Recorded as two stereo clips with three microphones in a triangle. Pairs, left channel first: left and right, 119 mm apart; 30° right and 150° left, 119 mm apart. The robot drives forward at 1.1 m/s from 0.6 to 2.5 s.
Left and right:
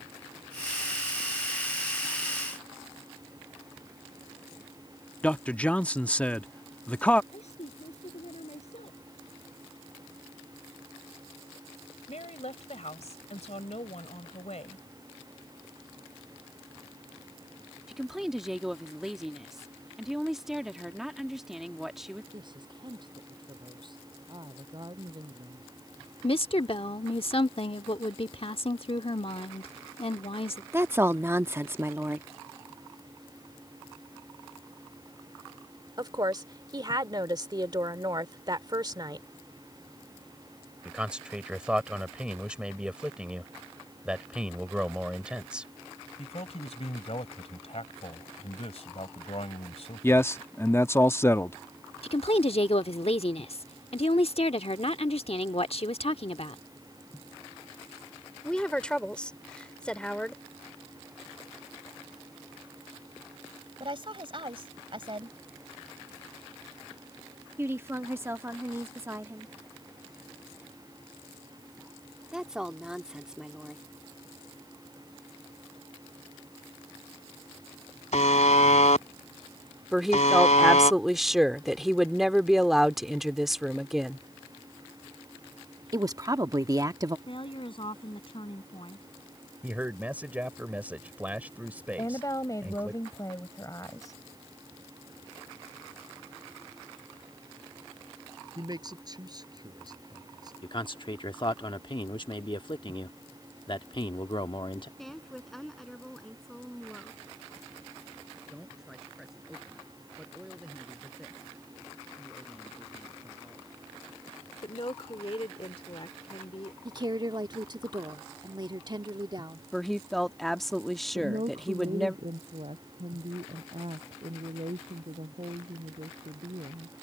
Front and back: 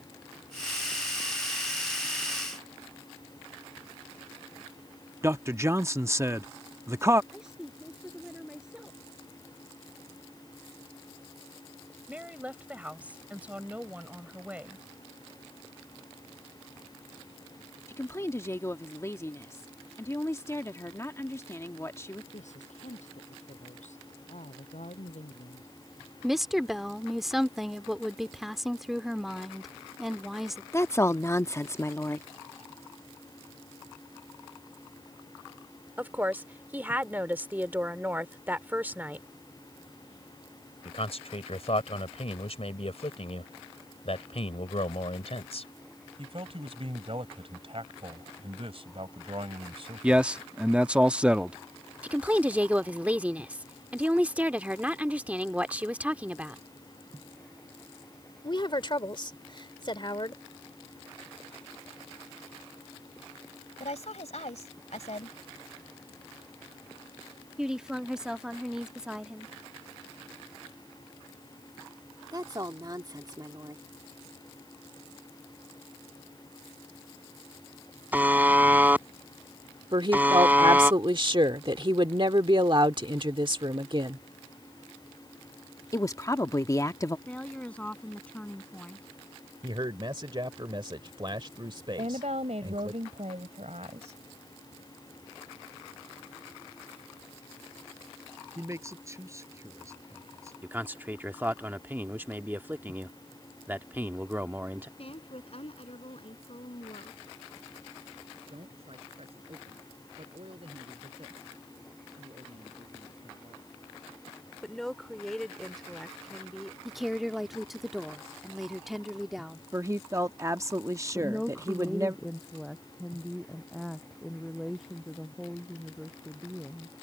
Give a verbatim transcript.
Doctor Johnson said, the car... I see close to the winner myself. Mary left the house and saw no one on her way. She complained to Jago of his laziness, and he only stared at her, not understanding what she was... This is Hampstead, ah, the Garden of England. Mister Bell knew something of what would be passing through her mind, and wisely. That's all nonsense, my lord. Of course, he had noticed Theodora North that first night. You concentrate your thought on a pain which may be afflicting you. That pain will grow more intense. He felt he was being delicate and tactful in this about the drawing room sofa. Yes, and that's all settled. She complained to Jago of his laziness, and he only stared at her, not understanding what she was talking about. We have our troubles, said Howard. But I saw his eyes, I said. Judy flung herself on her knees beside him. That's all nonsense, my lord. For he felt absolutely sure that he would never be allowed to enter this room again. It was probably the act of a... Failure is often the turning point. He heard message after message flash through space. Annabelle made roving play with her eyes. He makes it too secure as it You concentrate your thought on a pain which may be afflicting you. That pain will grow more intense. Stamped with unutterable and solemn woe. Don't try to press it open, but oil the handle with it. But no created intellect can be... He carried her lightly to the door and laid her tenderly down. For he felt absolutely sure no that he would never... intellect can be an act in relation to the whole universal being.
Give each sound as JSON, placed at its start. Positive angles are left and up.
{"t": 5.2, "sound": "a man speaking", "azimuth_deg": 150}
{"t": 7.3, "sound": "a woman speaking", "azimuth_deg": 65}
{"t": 12.1, "sound": "a woman speaking", "azimuth_deg": 75}
{"t": 17.9, "sound": "a woman speaking", "azimuth_deg": -5}
{"t": 22.3, "sound": "a woman speaking", "azimuth_deg": -40}
{"t": 26.2, "sound": "a woman speaking", "azimuth_deg": 60}
{"t": 30.7, "sound": "a woman speaking", "azimuth_deg": -50}
{"t": 36.0, "sound": "a woman speaking", "azimuth_deg": -140}
{"t": 40.9, "sound": "a man speaking", "azimuth_deg": -10}
{"t": 46.2, "sound": "a man speaking", "azimuth_deg": 115}
{"t": 50.0, "sound": "a man speaking", "azimuth_deg": 85}
{"t": 52.0, "sound": "a woman speaking", "azimuth_deg": 75}
{"t": 58.4, "sound": "a woman speaking", "azimuth_deg": 10}
{"t": 63.8, "sound": "a woman speaking", "azimuth_deg": -45}
{"t": 67.6, "sound": "a woman speaking", "azimuth_deg": -130}
{"t": 72.3, "sound": "a woman speaking", "azimuth_deg": -170}
{"t": 78.1, "sound": "a buzzer", "azimuth_deg": 75}
{"t": 79.9, "sound": "a woman speaking", "azimuth_deg": -175}
{"t": 85.9, "sound": "a woman speaking", "azimuth_deg": -65}
{"t": 87.3, "sound": "a woman speaking", "azimuth_deg": 50}
{"t": 89.6, "sound": "a man speaking", "azimuth_deg": -165}
{"t": 92.0, "sound": "a woman speaking", "azimuth_deg": 150}
{"t": 98.5, "sound": "a man speaking", "azimuth_deg": -145}
{"t": 100.6, "sound": "a man speaking", "azimuth_deg": 85}
{"t": 105.0, "sound": "a woman speaking", "azimuth_deg": 5}
{"t": 108.5, "sound": "a man speaking", "azimuth_deg": -175}
{"t": 114.6, "sound": "a woman speaking", "azimuth_deg": 55}
{"t": 116.8, "sound": "a woman speaking", "azimuth_deg": -120}
{"t": 119.7, "sound": "a woman speaking", "azimuth_deg": 175}
{"t": 121.2, "sound": "a woman speaking", "azimuth_deg": -120}